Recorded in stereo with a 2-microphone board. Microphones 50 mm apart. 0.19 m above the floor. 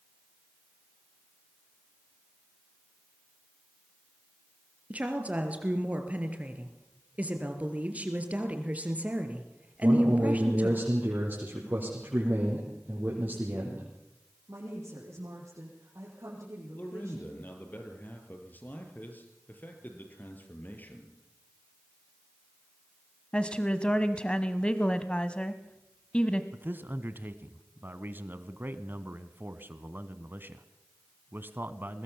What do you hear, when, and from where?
4.9 s a woman speaking: 30° right (ahead or behind), 3 m
9.8 s a man speaking: 45° right (ahead or behind), 6.5 m
14.5 s a woman speaking: 70° right (ahead or behind), 6 m
16.7 s a man speaking: 35° left (ahead or behind), 4 m
23.3 s a woman speaking: 20° left (ahead or behind), 1.0 m
26.5 s a man speaking: 40° right (ahead or behind), 1.3 m